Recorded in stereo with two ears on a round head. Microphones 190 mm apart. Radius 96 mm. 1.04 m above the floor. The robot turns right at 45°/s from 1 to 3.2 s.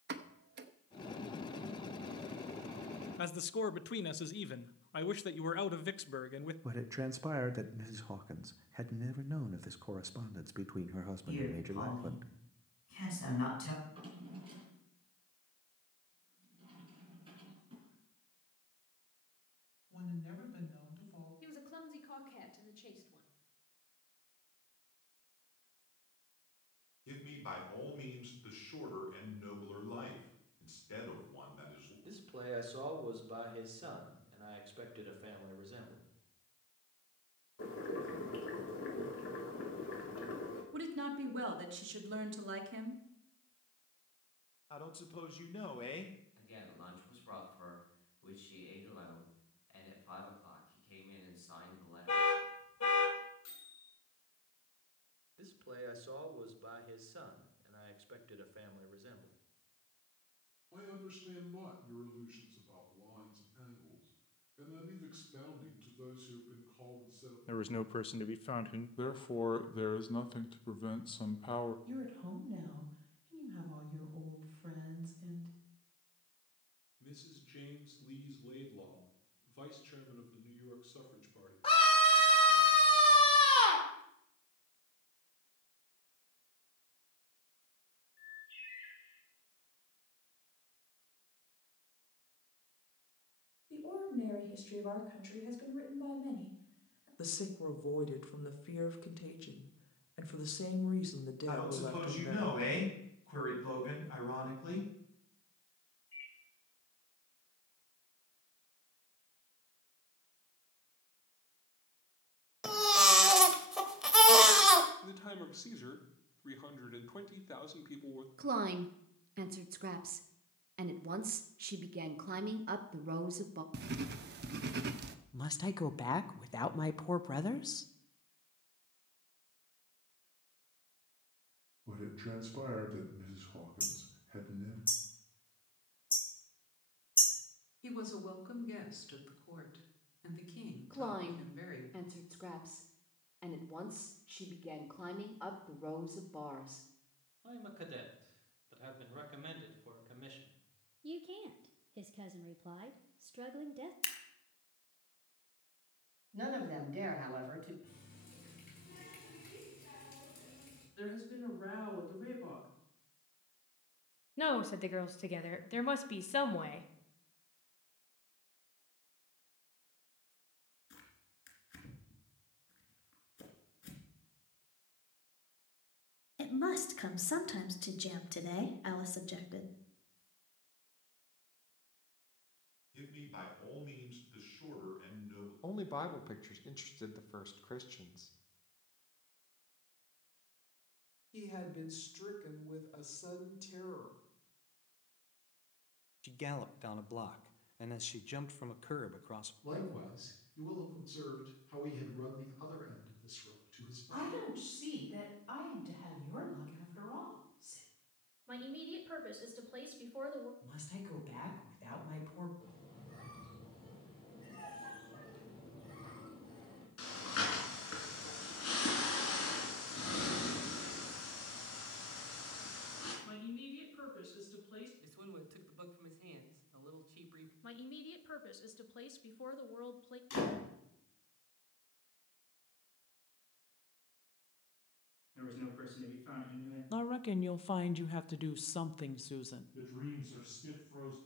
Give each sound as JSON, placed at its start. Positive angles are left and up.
{"t": 0.1, "sound": "a pop", "side_deg": -55, "distance_m": 0.8}
{"t": 3.2, "sound": "a man speaking", "side_deg": 50, "distance_m": 0.5}
{"t": 6.6, "sound": "a man speaking", "side_deg": -15, "distance_m": 0.7}
{"t": 11.3, "sound": "a man speaking", "side_deg": 65, "distance_m": 8.0}
{"t": 13.8, "sound": "a drawer", "side_deg": -25, "distance_m": 4.0}
{"t": 19.9, "sound": "a woman speaking", "side_deg": 65, "distance_m": 5.0}
{"t": 21.4, "sound": "a woman speaking", "side_deg": 45, "distance_m": 2.5}
{"t": 27.1, "sound": "a man speaking", "side_deg": 80, "distance_m": 4.0}
{"t": 32.0, "sound": "a man speaking", "side_deg": -30, "distance_m": 3.0}
{"t": 37.6, "sound": "boiling", "side_deg": 65, "distance_m": 3.0}
{"t": 40.7, "sound": "a woman speaking", "side_deg": -60, "distance_m": 2.5}
{"t": 44.7, "sound": "a man speaking", "side_deg": 25, "distance_m": 1.2}
{"t": 46.4, "sound": "a man speaking", "side_deg": 85, "distance_m": 4.5}
{"t": 52.1, "sound": "an alarm", "side_deg": 75, "distance_m": 7.5}
{"t": 53.5, "sound": "a microwave", "side_deg": 60, "distance_m": 7.5}
{"t": 55.4, "sound": "a man speaking", "side_deg": -65, "distance_m": 1.7}
{"t": 60.7, "sound": "a man speaking", "side_deg": -5, "distance_m": 3.5}
{"t": 67.5, "sound": "a man speaking", "side_deg": 25, "distance_m": 0.6}
{"t": 69.0, "sound": "a man speaking", "side_deg": 25, "distance_m": 0.8}
{"t": 71.8, "sound": "a woman speaking", "side_deg": -25, "distance_m": 4.5}
{"t": 77.0, "sound": "a man speaking", "side_deg": 80, "distance_m": 3.5}
{"t": 81.6, "sound": "a scream", "side_deg": 30, "distance_m": 4.0}
{"t": 88.2, "sound": "a bird", "side_deg": 55, "distance_m": 5.0}
{"t": 93.7, "sound": "a woman speaking", "side_deg": 55, "distance_m": 5.0}
{"t": 97.2, "sound": "a woman speaking", "side_deg": 65, "distance_m": 1.6}
{"t": 101.5, "sound": "a man speaking", "side_deg": 85, "distance_m": 5.5}
{"t": 106.1, "sound": "a microwave", "side_deg": 60, "distance_m": 9.0}
{"t": 112.6, "sound": "a baby crying", "side_deg": -5, "distance_m": 1.6}
{"t": 115.0, "sound": "a man speaking", "side_deg": 15, "distance_m": 1.4}
{"t": 118.4, "sound": "a woman speaking", "side_deg": -45, "distance_m": 0.9}
{"t": 123.7, "sound": "writing", "side_deg": -50, "distance_m": 0.8}
{"t": 125.3, "sound": "a woman speaking", "side_deg": 20, "distance_m": 0.7}
{"t": 131.9, "sound": "a man speaking", "side_deg": -25, "distance_m": 2.0}
{"t": 133.8, "sound": "hammering", "side_deg": 10, "distance_m": 2.0}
{"t": 137.8, "sound": "a woman speaking", "side_deg": 60, "distance_m": 3.5}
{"t": 140.9, "sound": "a woman speaking", "side_deg": 5, "distance_m": 1.3}
{"t": 147.4, "sound": "a man speaking", "side_deg": -35, "distance_m": 2.5}
{"t": 151.0, "sound": "a woman speaking", "side_deg": -25, "distance_m": 0.7}
{"t": 154.0, "sound": "scissors", "side_deg": 30, "distance_m": 1.3}
{"t": 156.3, "sound": "a man speaking", "side_deg": -40, "distance_m": 5.0}
{"t": 157.8, "sound": "a running tap", "side_deg": 45, "distance_m": 5.5}
{"t": 161.0, "sound": "a woman speaking", "side_deg": 70, "distance_m": 7.5}
{"t": 164.4, "sound": "a woman speaking", "side_deg": 35, "distance_m": 1.1}
{"t": 170.9, "sound": "tearing paper", "side_deg": 60, "distance_m": 3.0}
{"t": 176.4, "sound": "a woman speaking", "side_deg": 65, "distance_m": 1.6}
{"t": 182.9, "sound": "a man speaking", "side_deg": 65, "distance_m": 6.5}
{"t": 185.6, "sound": "a man speaking", "side_deg": 20, "distance_m": 1.1}
{"t": 191.3, "sound": "a woman speaking", "side_deg": 30, "distance_m": 2.0}
{"t": 196.2, "sound": "a man speaking", "side_deg": 35, "distance_m": 0.6}
{"t": 199.6, "sound": "a man speaking", "side_deg": 75, "distance_m": 8.5}
{"t": 204.1, "sound": "a woman speaking", "side_deg": 45, "distance_m": 5.0}
{"t": 208.5, "sound": "a woman speaking", "side_deg": -10, "distance_m": 3.5}
{"t": 210.6, "sound": "a woman speaking", "side_deg": 40, "distance_m": 4.0}
{"t": 212.6, "sound": "a squeak", "side_deg": 25, "distance_m": 3.5}
{"t": 217.0, "sound": "breathing", "side_deg": 75, "distance_m": 5.0}
{"t": 223.2, "sound": "a woman speaking", "side_deg": 85, "distance_m": 10.0}
{"t": 225.0, "sound": "a man speaking", "side_deg": -80, "distance_m": 1.9}
{"t": 227.6, "sound": "a woman speaking", "side_deg": 70, "distance_m": 1.2}
{"t": 230.3, "sound": "a door slam", "side_deg": 75, "distance_m": 7.0}
{"t": 235.3, "sound": "a man speaking", "side_deg": 70, "distance_m": 7.5}
{"t": 236.9, "sound": "a woman speaking", "side_deg": 30, "distance_m": 0.5}
{"t": 239.7, "sound": "a man speaking", "side_deg": 55, "distance_m": 7.0}